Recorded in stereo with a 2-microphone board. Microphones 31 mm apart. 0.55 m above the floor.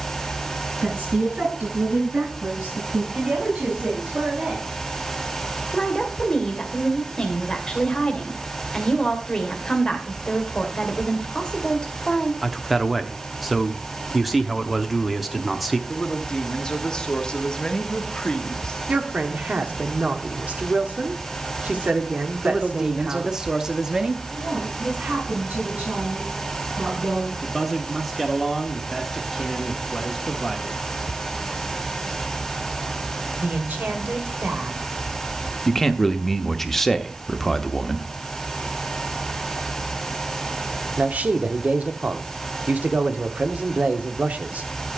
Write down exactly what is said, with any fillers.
That's the effect of moving backwards to keep together two things. What are they? Well, I don't believe that the little thing was actually hiding. And you all three have come back with the report that it was impossible to find. I took that away. So you see how it was Julius did not see. The little demons are the source of as many reprieves. Your friend has been naughty, Mister Wilson. She said again, the little demons are the source of as many. What has happened to the child? Not going. The buzzard must get along the best it can with what is provided. The enchanted staff. You can't really mean what you say, replied the woman. Now she that he gazed upon used to go into a crimson blaze of blushes,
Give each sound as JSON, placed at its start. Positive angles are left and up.
{"t": 0.8, "sound": "a woman speaking", "side_deg": -80, "distance_m": 8.5}
{"t": 3.1, "sound": "a woman speaking", "side_deg": -65, "distance_m": 4.5}
{"t": 5.7, "sound": "a woman speaking", "side_deg": 20, "distance_m": 2.5}
{"t": 12.4, "sound": "a man speaking", "side_deg": 0, "distance_m": 0.9}
{"t": 15.9, "sound": "a woman speaking", "side_deg": 25, "distance_m": 1.1}
{"t": 18.9, "sound": "a woman speaking", "side_deg": -45, "distance_m": 1.3}
{"t": 22.4, "sound": "a woman speaking", "side_deg": -15, "distance_m": 0.8}
{"t": 24.3, "sound": "a woman speaking", "side_deg": -55, "distance_m": 6.5}
{"t": 27.4, "sound": "a man speaking", "side_deg": -5, "distance_m": 0.9}
{"t": 33.4, "sound": "a woman speaking", "side_deg": -60, "distance_m": 2.0}
{"t": 35.7, "sound": "a man speaking", "side_deg": 10, "distance_m": 0.9}
{"t": 41.0, "sound": "a man speaking", "side_deg": -45, "distance_m": 1.0}